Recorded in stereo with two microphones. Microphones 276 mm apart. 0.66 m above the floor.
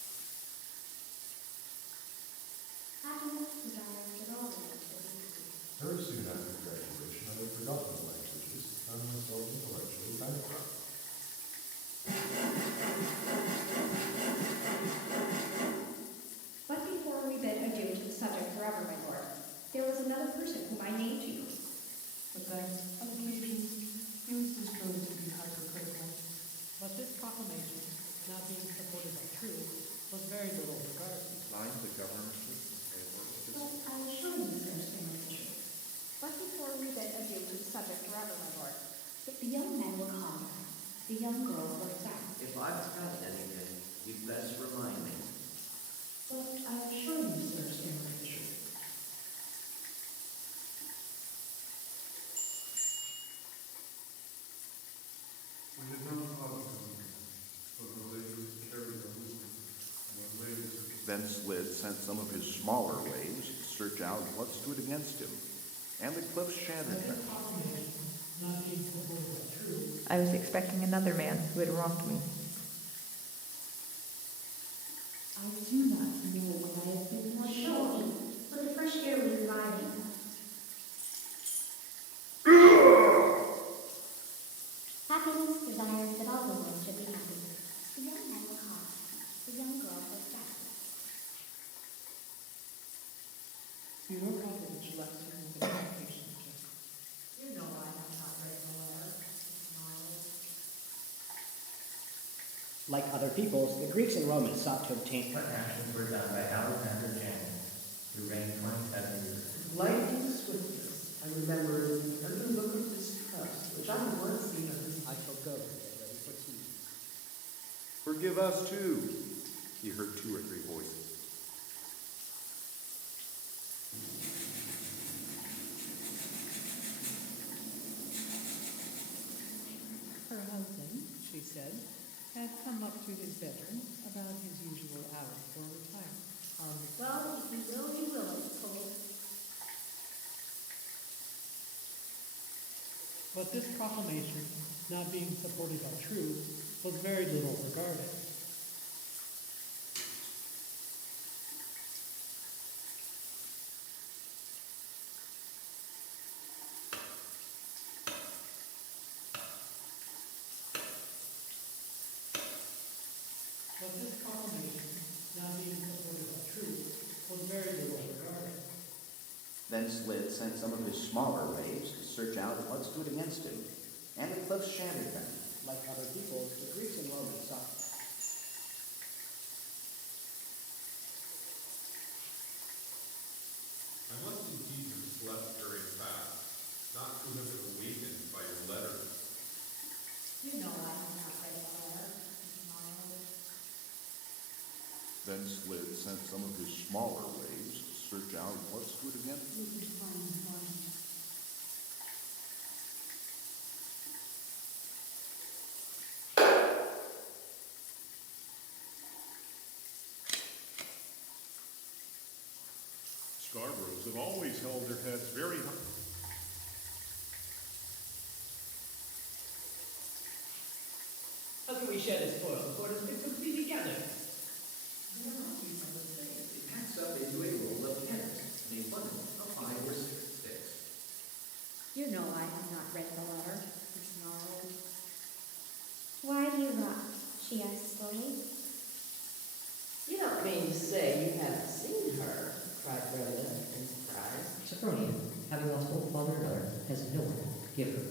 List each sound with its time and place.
3.0 s a woman speaking: 40° right (ahead or behind), 1.5 m
5.8 s a man speaking: 20° left (ahead or behind), 3 m
12.1 s sawing: 30° right (ahead or behind), 1.0 m
16.7 s a woman speaking: 35° right (ahead or behind), 1.4 m
22.3 s a woman speaking: 5° left (ahead or behind), 1.6 m
26.8 s a man speaking: centre (ahead or behind), 0.8 m
31.3 s a man speaking: 35° left (ahead or behind), 0.7 m
33.5 s a woman speaking: 55° left (ahead or behind), 2.5 m
36.2 s a woman speaking: 15° left (ahead or behind), 0.9 m
39.4 s a woman speaking: 30° right (ahead or behind), 1.3 m
42.4 s a man speaking: 55° left (ahead or behind), 1.5 m
46.3 s a woman speaking: 60° right (ahead or behind), 4 m
52.4 s a bell: 30° left (ahead or behind), 1.2 m
55.8 s a man speaking: 65° right (ahead or behind), 3 m
61.0 s a man speaking: 10° right (ahead or behind), 0.6 m
66.8 s a man speaking: 75° right (ahead or behind), 4 m
70.1 s a woman speaking: 5° right (ahead or behind), 0.6 m
75.4 s a woman speaking: 55° right (ahead or behind), 0.8 m
77.4 s a woman speaking: 75° right (ahead or behind), 3.5 m
80.9 s keys jangling: 50° left (ahead or behind), 1.1 m
82.5 s a scream: 50° right (ahead or behind), 0.8 m
85.1 s a woman speaking: 20° left (ahead or behind), 1.3 m
88.0 s a woman speaking: 30° left (ahead or behind), 1.0 m
94.1 s a woman speaking: 30° right (ahead or behind), 1.0 m
95.6 s a cough: 15° left (ahead or behind), 0.6 m
97.4 s a woman speaking: 70° right (ahead or behind), 3 m
102.9 s a man speaking: 25° right (ahead or behind), 0.5 m
105.3 s a man speaking: 45° right (ahead or behind), 4 m
109.5 s a woman speaking: 25° left (ahead or behind), 3 m
115.0 s a man speaking: 15° right (ahead or behind), 0.9 m
118.1 s a man speaking: 10° left (ahead or behind), 0.8 m
123.9 s writing: 35° left (ahead or behind), 1.4 m
130.3 s a woman speaking: 30° left (ahead or behind), 0.6 m
137.0 s a woman speaking: 30° right (ahead or behind), 1.4 m
143.3 s a man speaking: 30° left (ahead or behind), 0.7 m
149.9 s a splash: 30° right (ahead or behind), 3 m
156.9 s a clunk: 60° right (ahead or behind), 1.1 m
163.8 s a man speaking: 35° right (ahead or behind), 1.7 m
169.7 s a man speaking: 15° left (ahead or behind), 1.0 m
175.6 s a man speaking: 20° right (ahead or behind), 0.8 m
177.8 s a bell: 45° right (ahead or behind), 0.9 m
184.1 s a man speaking: 50° right (ahead or behind), 2.5 m
190.4 s a woman speaking: 10° left (ahead or behind), 3 m
195.2 s a man speaking: 20° right (ahead or behind), 0.6 m
199.5 s a woman speaking: 25° left (ahead or behind), 2.5 m
206.4 s a clap: 45° right (ahead or behind), 3 m
210.3 s a camera shutter: 50° right (ahead or behind), 0.6 m
213.4 s a man speaking: centre (ahead or behind), 0.7 m
215.8 s an explosion: centre (ahead or behind), 1.1 m
221.7 s a man speaking: 25° right (ahead or behind), 2 m
225.1 s a woman speaking: 45° right (ahead or behind), 2.5 m
226.5 s a man speaking: 65° left (ahead or behind), 2.5 m
231.9 s a woman speaking: 40° right (ahead or behind), 0.9 m
236.2 s a woman speaking: 20° right (ahead or behind), 1.0 m
240.1 s a woman speaking: 25° right (ahead or behind), 2 m
244.7 s a man speaking: 25° left (ahead or behind), 1.0 m